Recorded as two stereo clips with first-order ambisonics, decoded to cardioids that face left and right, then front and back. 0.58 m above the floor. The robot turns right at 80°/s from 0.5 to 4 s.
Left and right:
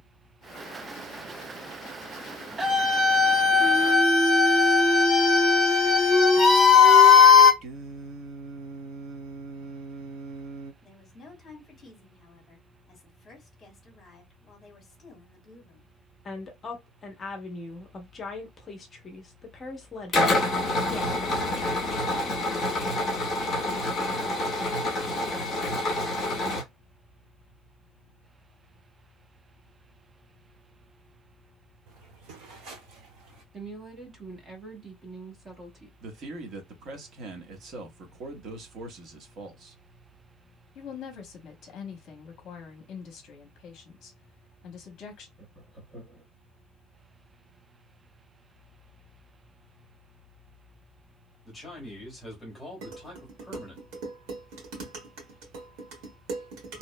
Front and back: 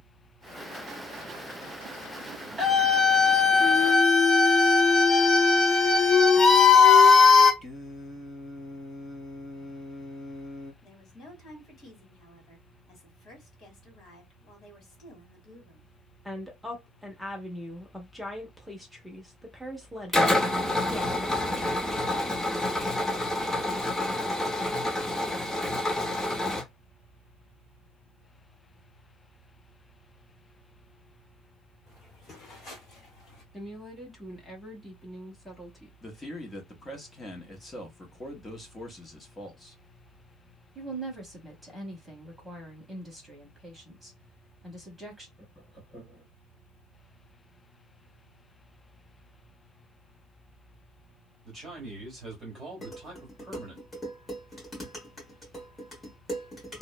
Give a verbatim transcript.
And up an avenue of giant place trees, the Paris led him. Stimulated to an ever-deepening subtlety. The theory that the press can, itself, record those forces is false. You will never submit to anything requiring industry and patience, and a subjection... The Chinese has been called the type of permanent.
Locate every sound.
2.6 s a scream: 135° right, 0.6 m; by 7.5 s 20° right, 0.6 m
7.6 s singing: 75° right, 0.6 m
10.8 s a woman speaking: 30° left, 1.3 m
16.2 s a woman speaking: 90° left, 0.6 m
20.1 s a drill: 70° left, 1.2 m
31.9 s footsteps: 80° right, 1.7 m; by 33.4 s 55° right, 1.8 m
33.5 s a woman speaking: 75° right, 0.7 m
36.0 s a man speaking: 70° right, 0.8 m
40.8 s a woman speaking: 105° left, 0.8 m
45.4 s laughter: 60° right, 0.8 m
51.5 s a man speaking: 155° left, 1.3 m
52.8 s dishes clattering: 75° right, 1.2 m